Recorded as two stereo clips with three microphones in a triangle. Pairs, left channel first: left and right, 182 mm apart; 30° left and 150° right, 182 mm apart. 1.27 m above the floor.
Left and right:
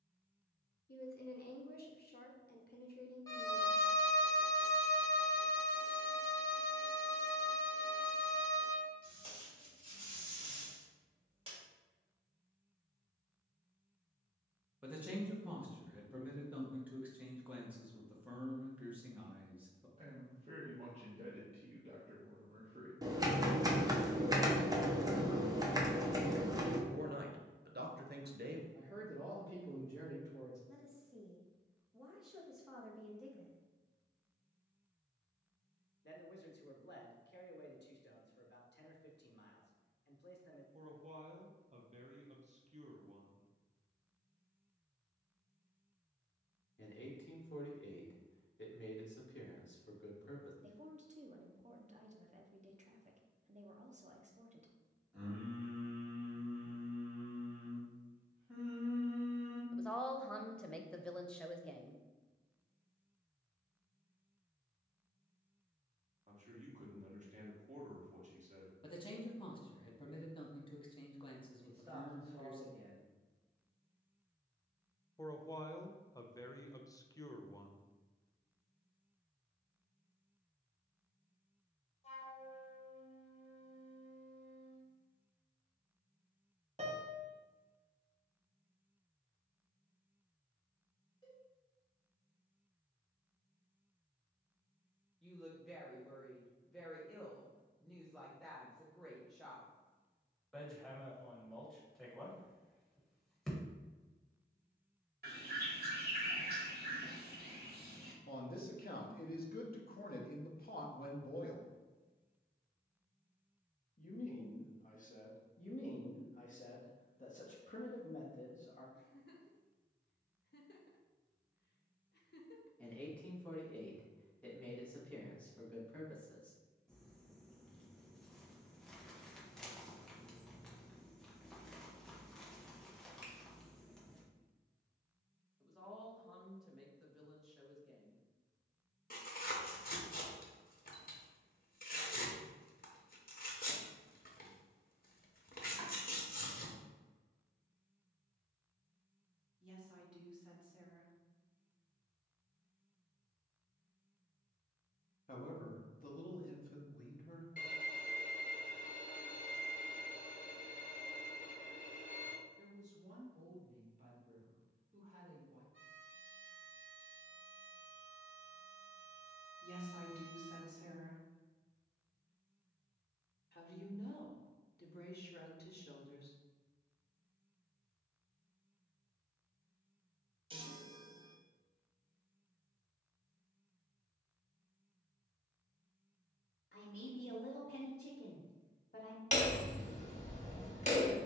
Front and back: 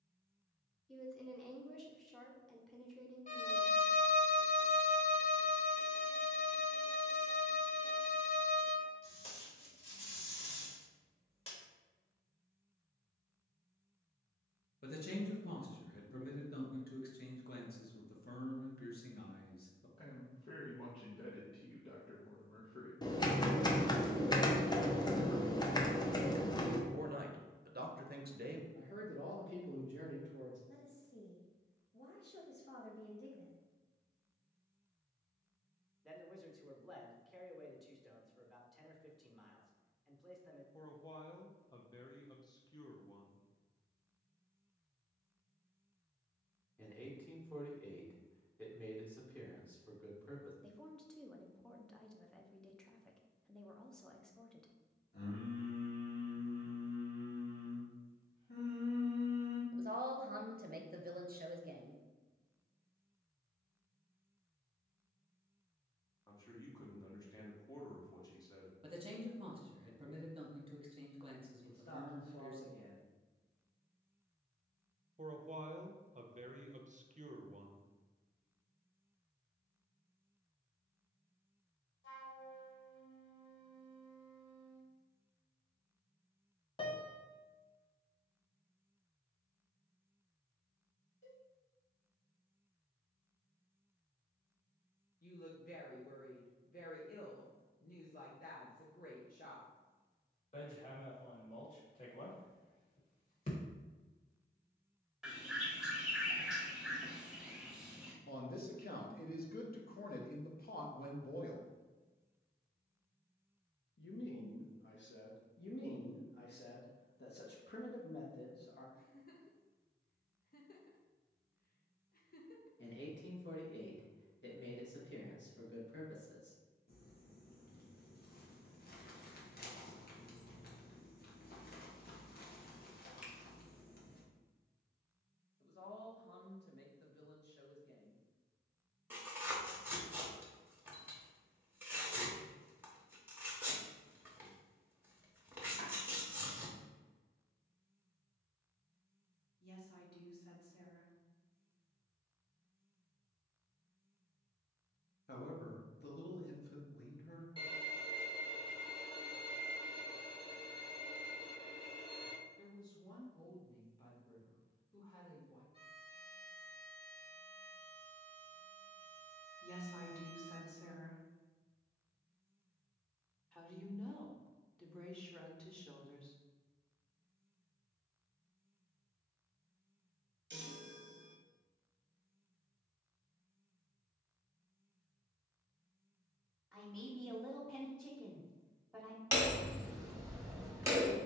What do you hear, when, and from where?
0.9 s a woman speaking: 120° left, 0.9 m
3.3 s a violin: 30° left, 0.5 m
9.0 s tape being pulled: 30° right, 1.5 m
14.8 s a man speaking: 10° right, 1.0 m
20.0 s a man speaking: 35° right, 0.8 m
23.0 s typing on a keyboard: 30° right, 0.5 m
26.9 s a man speaking: 115° right, 0.7 m
28.8 s a man speaking: 20° left, 1.8 m
30.7 s a woman speaking: straight ahead, 1.3 m
36.0 s a man speaking: 120° left, 0.9 m
40.7 s a man speaking: 40° right, 0.5 m
46.8 s a man speaking: 110° left, 0.9 m
50.6 s a woman speaking: 55° right, 0.6 m
55.1 s singing: 5° right, 1.8 m
59.7 s a woman speaking: 175° left, 0.6 m
66.3 s a man speaking: 40° right, 1.1 m
68.8 s a man speaking: 150° left, 0.9 m
71.6 s a man speaking: 15° right, 1.0 m
75.2 s a man speaking: 165° left, 0.5 m
82.0 s a flute: 35° left, 0.7 m
86.8 s a piano: 35° right, 0.7 m
91.2 s a cowbell: 25° left, 1.7 m
95.2 s a woman speaking: straight ahead, 0.8 m
100.5 s hammering: 5° left, 1.2 m
105.2 s a bird: 65° right, 1.0 m
108.3 s a man speaking: 60° left, 0.8 m
114.0 s a man speaking: 45° left, 0.8 m
115.6 s a man speaking: 50° left, 0.8 m
119.0 s a giggle: 65° left, 0.6 m
122.8 s a man speaking: 5° left, 1.4 m
126.9 s crumpling: 5° left, 1.0 m
133.2 s a finger snap: 65° right, 0.9 m
135.6 s a woman speaking: straight ahead, 1.1 m
139.1 s tearing paper: 130° left, 0.8 m
145.8 s chopping: 20° right, 1.8 m
149.6 s a woman speaking: 5° right, 1.6 m
155.3 s a man speaking: 55° left, 1.0 m
157.6 s a violin: 80° left, 0.7 m
162.6 s a woman speaking: 40° right, 1.2 m
165.7 s a violin: 90° right, 0.7 m
169.6 s a woman speaking: 45° right, 1.3 m
173.5 s a woman speaking: 115° left, 0.9 m
180.5 s a chime: 155° right, 0.6 m
186.7 s a man speaking: 130° left, 0.9 m
189.3 s hammering: 135° left, 1.1 m